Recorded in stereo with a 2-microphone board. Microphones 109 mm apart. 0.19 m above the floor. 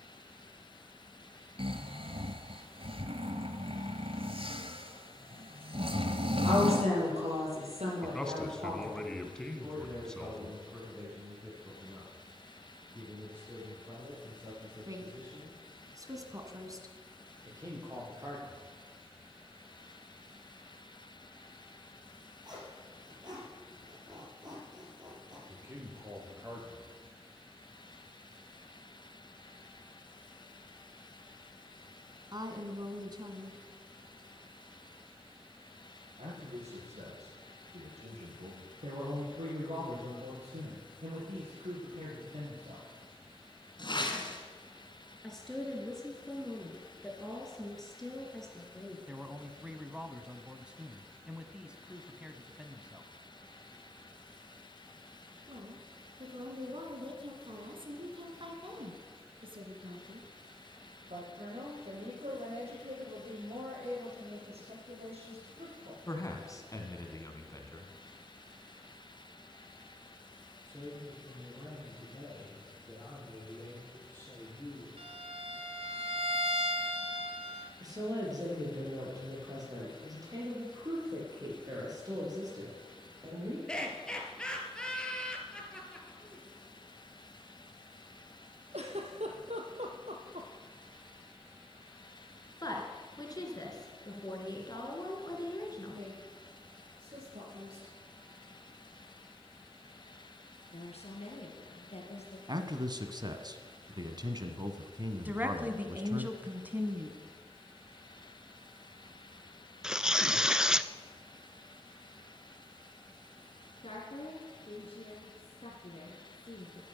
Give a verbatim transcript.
Our standing clause is somewhat Augustus had already obtained for himself. Wait, Swiss pot roast. The king called the cardinal. The king called the cardinal. I am the Roman Italian. After this success, the Egyptians voted. There were only three revolvers on board schooner, and with these, crew prepared to defend themselves. I stood and listened for a moment, but all seemed still as the grave. There were only three revolvers on board the schooner, and with these, crew prepared to defend themselves. Well, if we're only one, they can't find us, and we can't find them, asserted Jonathan. But Colonel, the Negro when educated will be more able to make his speculations fruitful. Perhaps, admitted the young inventor. Saving from the rain today, that I may be able to save you. So I executive a note to the president containing proof that Cape Ferris still existed. And we But, which is this? The forty-eight dollar one or the original? Okay. Swiss pot roast. There are so many. That was the After this success, the attention both of King and Directly the angel turned. continued. Darker, Asia, Sapphire,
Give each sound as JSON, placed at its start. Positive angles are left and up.
{"t": 1.6, "sound": "snoring", "side_deg": -60, "distance_m": 1.0}
{"t": 6.4, "sound": "a woman speaking", "side_deg": -75, "distance_m": 4.5}
{"t": 8.0, "sound": "a man speaking", "side_deg": 5, "distance_m": 1.7}
{"t": 9.5, "sound": "a man speaking", "side_deg": -20, "distance_m": 6.5}
{"t": 14.9, "sound": "a woman speaking", "side_deg": -30, "distance_m": 2.0}
{"t": 17.4, "sound": "a man speaking", "side_deg": -25, "distance_m": 5.0}
{"t": 22.4, "sound": "a zipper", "side_deg": -40, "distance_m": 4.0}
{"t": 25.5, "sound": "a man speaking", "side_deg": -25, "distance_m": 3.5}
{"t": 32.3, "sound": "a woman speaking", "side_deg": -35, "distance_m": 1.9}
{"t": 36.2, "sound": "a man speaking", "side_deg": -70, "distance_m": 8.0}
{"t": 38.8, "sound": "a man speaking", "side_deg": -75, "distance_m": 5.0}
{"t": 43.8, "sound": "a whoosh", "side_deg": 45, "distance_m": 1.7}
{"t": 45.2, "sound": "a woman speaking", "side_deg": 5, "distance_m": 3.5}
{"t": 49.1, "sound": "a man speaking", "side_deg": -10, "distance_m": 1.1}
{"t": 55.5, "sound": "a woman speaking", "side_deg": -50, "distance_m": 2.5}
{"t": 61.1, "sound": "a woman speaking", "side_deg": -70, "distance_m": 7.5}
{"t": 66.1, "sound": "a man speaking", "side_deg": 30, "distance_m": 2.0}
{"t": 70.7, "sound": "a man speaking", "side_deg": 10, "distance_m": 5.0}
{"t": 75.0, "sound": "a violin", "side_deg": -60, "distance_m": 1.1}
{"t": 77.8, "sound": "a woman speaking", "side_deg": -35, "distance_m": 5.0}
{"t": 83.7, "sound": "laughter", "side_deg": 5, "distance_m": 3.0}
{"t": 88.7, "sound": "a giggle", "side_deg": -80, "distance_m": 1.9}
{"t": 92.6, "sound": "a woman speaking", "side_deg": 35, "distance_m": 3.0}
{"t": 96.0, "sound": "a woman speaking", "side_deg": -55, "distance_m": 6.5}
{"t": 100.7, "sound": "a woman speaking", "side_deg": 75, "distance_m": 3.5}
{"t": 102.5, "sound": "a man speaking", "side_deg": -40, "distance_m": 1.3}
{"t": 105.2, "sound": "a woman speaking", "side_deg": -15, "distance_m": 1.3}
{"t": 109.8, "sound": "tearing paper", "side_deg": -5, "distance_m": 0.5}
{"t": 113.8, "sound": "a woman speaking", "side_deg": 65, "distance_m": 2.5}